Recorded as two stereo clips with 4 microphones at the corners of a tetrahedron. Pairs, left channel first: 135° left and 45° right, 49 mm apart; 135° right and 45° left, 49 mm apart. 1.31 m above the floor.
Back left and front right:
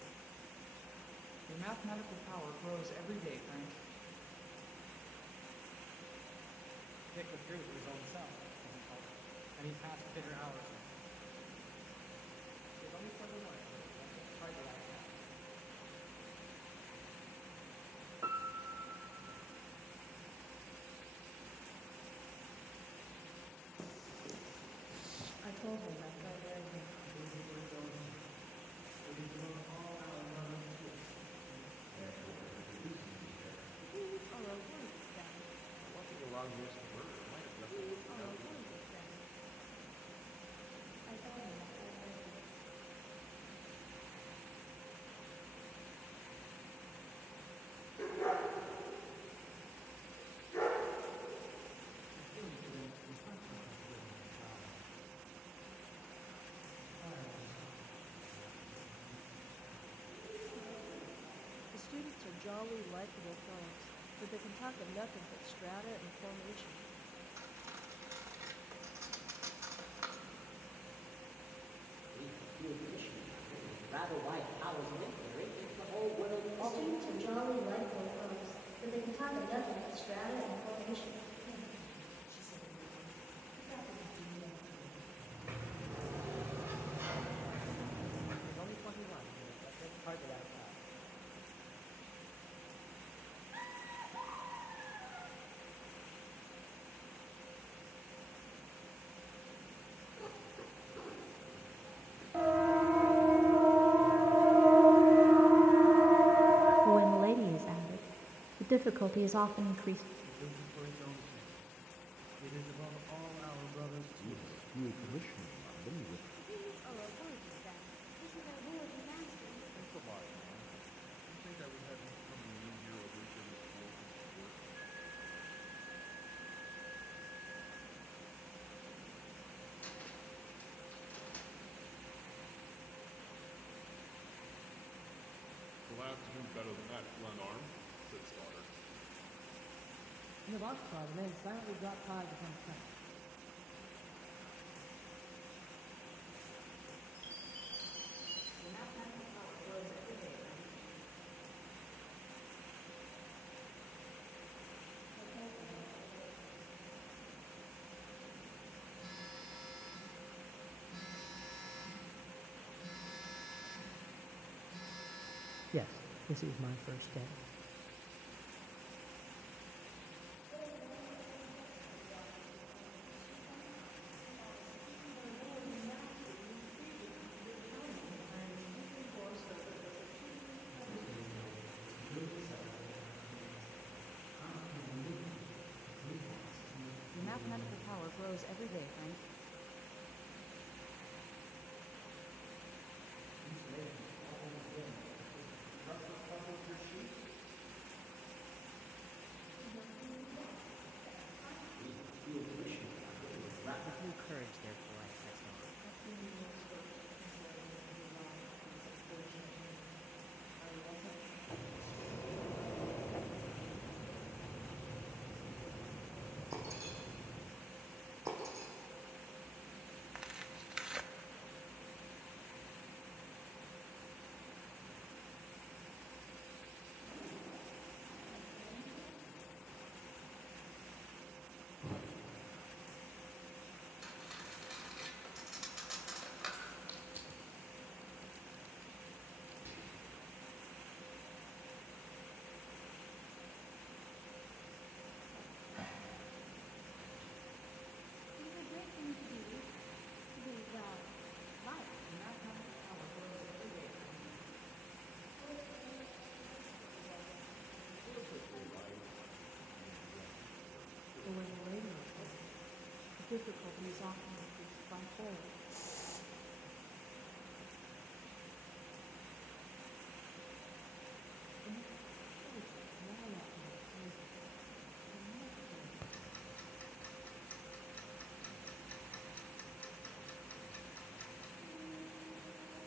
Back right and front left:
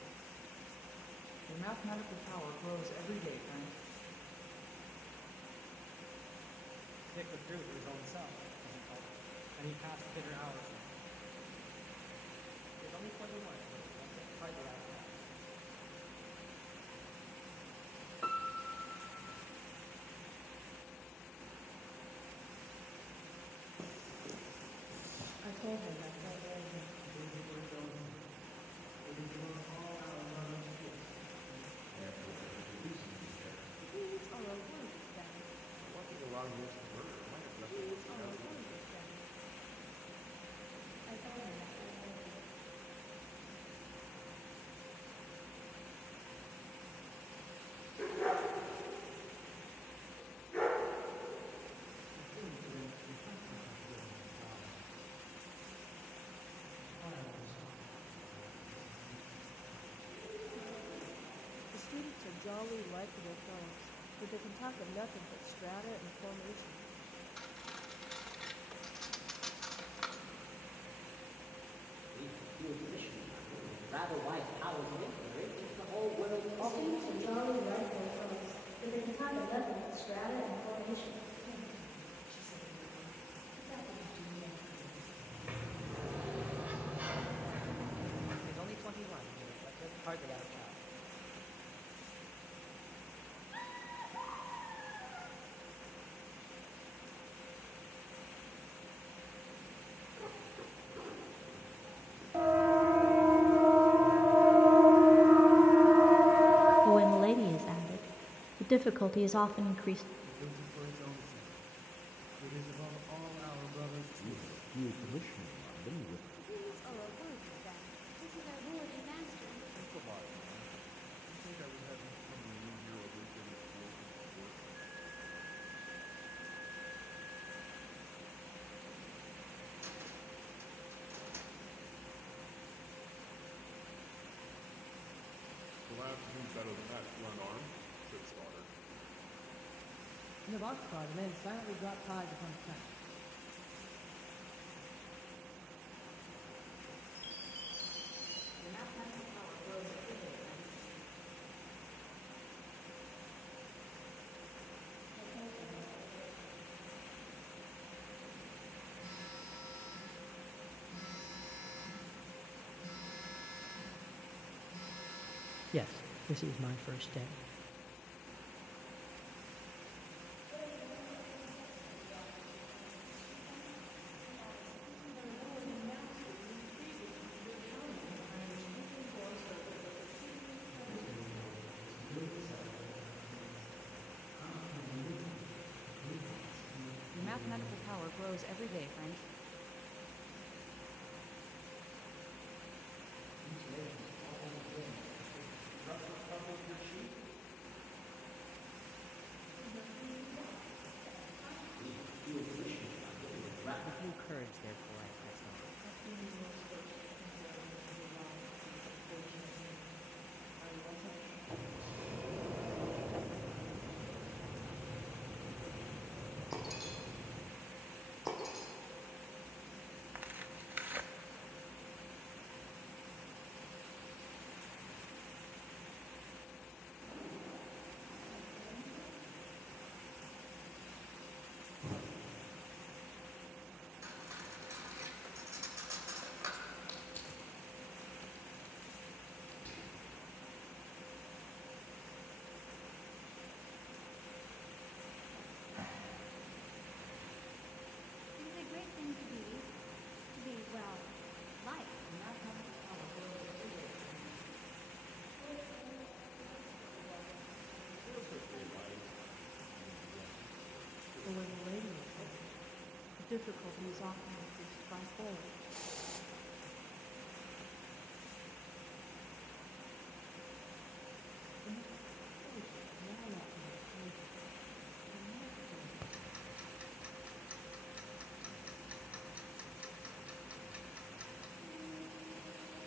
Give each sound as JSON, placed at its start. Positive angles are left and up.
{"t": 1.5, "sound": "a woman speaking", "azimuth_deg": -135, "distance_m": 1.4}
{"t": 7.1, "sound": "a man speaking", "azimuth_deg": 5, "distance_m": 1.5}
{"t": 12.8, "sound": "a man speaking", "azimuth_deg": 110, "distance_m": 2.0}
{"t": 18.2, "sound": "a piano", "azimuth_deg": -60, "distance_m": 0.5}
{"t": 23.8, "sound": "footsteps", "azimuth_deg": 50, "distance_m": 3.0}
{"t": 25.4, "sound": "a woman speaking", "azimuth_deg": 50, "distance_m": 1.8}
{"t": 27.0, "sound": "a man speaking", "azimuth_deg": -110, "distance_m": 4.5}
{"t": 31.9, "sound": "a man speaking", "azimuth_deg": -90, "distance_m": 9.0}
{"t": 33.8, "sound": "a woman speaking", "azimuth_deg": -165, "distance_m": 1.2}
{"t": 35.8, "sound": "a man speaking", "azimuth_deg": 65, "distance_m": 1.4}
{"t": 37.6, "sound": "a woman speaking", "azimuth_deg": -165, "distance_m": 1.0}
{"t": 41.0, "sound": "a woman speaking", "azimuth_deg": 0, "distance_m": 4.0}
{"t": 48.0, "sound": "a dog barking", "azimuth_deg": 160, "distance_m": 5.0}
{"t": 52.1, "sound": "a man speaking", "azimuth_deg": 45, "distance_m": 4.5}
{"t": 56.8, "sound": "a man speaking", "azimuth_deg": -85, "distance_m": 7.5}
{"t": 60.0, "sound": "a woman speaking", "azimuth_deg": -140, "distance_m": 8.0}
{"t": 61.7, "sound": "a woman speaking", "azimuth_deg": -145, "distance_m": 0.6}
{"t": 67.4, "sound": "cutlery clinking", "azimuth_deg": -55, "distance_m": 1.0}
{"t": 72.1, "sound": "a man speaking", "azimuth_deg": -5, "distance_m": 3.0}
{"t": 76.6, "sound": "a woman speaking", "azimuth_deg": -120, "distance_m": 6.0}
{"t": 81.5, "sound": "a woman speaking", "azimuth_deg": 160, "distance_m": 7.0}
{"t": 85.2, "sound": "a sliding door", "azimuth_deg": -15, "distance_m": 3.5}
{"t": 88.5, "sound": "a man speaking", "azimuth_deg": 135, "distance_m": 1.3}
{"t": 93.5, "sound": "laughter", "azimuth_deg": -75, "distance_m": 2.0}
{"t": 100.2, "sound": "a cat meowing", "azimuth_deg": 70, "distance_m": 1.5}
{"t": 102.3, "sound": "a siren", "azimuth_deg": 15, "distance_m": 3.0}
{"t": 106.8, "sound": "a woman speaking", "azimuth_deg": -65, "distance_m": 0.6}
{"t": 110.2, "sound": "a man speaking", "azimuth_deg": 20, "distance_m": 1.1}
{"t": 114.2, "sound": "a man speaking", "azimuth_deg": -160, "distance_m": 0.7}
{"t": 116.4, "sound": "a woman speaking", "azimuth_deg": -155, "distance_m": 0.7}
{"t": 118.2, "sound": "a woman speaking", "azimuth_deg": 135, "distance_m": 1.3}
{"t": 119.8, "sound": "a man speaking", "azimuth_deg": 60, "distance_m": 1.0}
{"t": 124.7, "sound": "a flute", "azimuth_deg": -15, "distance_m": 1.5}
{"t": 129.8, "sound": "a cupboard door", "azimuth_deg": 80, "distance_m": 1.0}
{"t": 135.9, "sound": "a man speaking", "azimuth_deg": 35, "distance_m": 1.3}
{"t": 140.5, "sound": "a man speaking", "azimuth_deg": -55, "distance_m": 0.8}
{"t": 147.2, "sound": "a chime", "azimuth_deg": -170, "distance_m": 1.5}
{"t": 148.6, "sound": "a woman speaking", "azimuth_deg": 170, "distance_m": 4.0}
{"t": 155.2, "sound": "a woman speaking", "azimuth_deg": 160, "distance_m": 3.5}
{"t": 159.0, "sound": "a phone buzzing", "azimuth_deg": -135, "distance_m": 6.0}
{"t": 165.7, "sound": "a man speaking", "azimuth_deg": -35, "distance_m": 0.6}
{"t": 170.5, "sound": "a woman speaking", "azimuth_deg": 165, "distance_m": 7.5}
{"t": 174.9, "sound": "a woman speaking", "azimuth_deg": 130, "distance_m": 3.5}
{"t": 177.4, "sound": "a woman speaking", "azimuth_deg": -45, "distance_m": 7.5}
{"t": 178.7, "sound": "a woman speaking", "azimuth_deg": -135, "distance_m": 3.5}
{"t": 180.7, "sound": "a man speaking", "azimuth_deg": -145, "distance_m": 6.5}
{"t": 187.1, "sound": "a woman speaking", "azimuth_deg": 140, "distance_m": 0.5}
{"t": 193.4, "sound": "a man speaking", "azimuth_deg": -75, "distance_m": 4.0}
{"t": 195.6, "sound": "a man speaking", "azimuth_deg": -10, "distance_m": 6.0}
{"t": 199.6, "sound": "a woman speaking", "azimuth_deg": 125, "distance_m": 5.0}
{"t": 201.8, "sound": "a man speaking", "azimuth_deg": -80, "distance_m": 4.0}
{"t": 203.8, "sound": "a man speaking", "azimuth_deg": -115, "distance_m": 0.5}
{"t": 205.8, "sound": "a woman speaking", "azimuth_deg": 95, "distance_m": 2.0}
{"t": 211.5, "sound": "a sliding door", "azimuth_deg": 100, "distance_m": 0.9}
{"t": 216.5, "sound": "breaking glass", "azimuth_deg": -40, "distance_m": 4.5}
{"t": 220.2, "sound": "tearing paper", "azimuth_deg": 30, "distance_m": 0.8}
{"t": 227.1, "sound": "a woman speaking", "azimuth_deg": -160, "distance_m": 9.0}
{"t": 231.8, "sound": "a thud", "azimuth_deg": 35, "distance_m": 2.5}
{"t": 234.0, "sound": "cutlery clinking", "azimuth_deg": 40, "distance_m": 3.0}
{"t": 236.9, "sound": "crushing", "azimuth_deg": -90, "distance_m": 1.7}
{"t": 239.7, "sound": "whispering", "azimuth_deg": -80, "distance_m": 3.5}
{"t": 245.3, "sound": "a cupboard door", "azimuth_deg": 20, "distance_m": 3.0}
{"t": 248.4, "sound": "a woman speaking", "azimuth_deg": 125, "distance_m": 1.5}
{"t": 252.1, "sound": "a woman speaking", "azimuth_deg": 0, "distance_m": 4.0}
{"t": 255.4, "sound": "a woman speaking", "azimuth_deg": 180, "distance_m": 4.0}
{"t": 258.1, "sound": "a man speaking", "azimuth_deg": 140, "distance_m": 1.8}
{"t": 261.2, "sound": "a woman speaking", "azimuth_deg": -50, "distance_m": 1.1}
{"t": 265.7, "sound": "a hiss", "azimuth_deg": 150, "distance_m": 1.1}
{"t": 271.6, "sound": "a woman speaking", "azimuth_deg": -135, "distance_m": 1.8}
{"t": 276.0, "sound": "ticking", "azimuth_deg": 100, "distance_m": 1.5}
{"t": 281.6, "sound": "singing", "azimuth_deg": 115, "distance_m": 5.0}